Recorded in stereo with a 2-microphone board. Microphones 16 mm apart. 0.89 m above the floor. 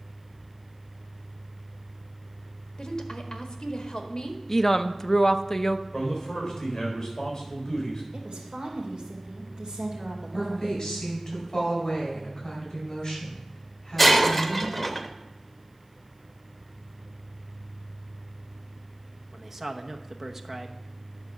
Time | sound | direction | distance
2.8 | a woman speaking | 50° left (ahead or behind) | 1.4 m
4.5 | a woman speaking | 20° left (ahead or behind) | 0.5 m
5.9 | a man speaking | 35° left (ahead or behind) | 4 m
8.1 | a woman speaking | 65° right (ahead or behind) | 2.5 m
10.3 | a woman speaking | 35° left (ahead or behind) | 6 m
14.0 | breaking glass | 10° left (ahead or behind) | 0.7 m
19.3 | a man speaking | 25° right (ahead or behind) | 0.8 m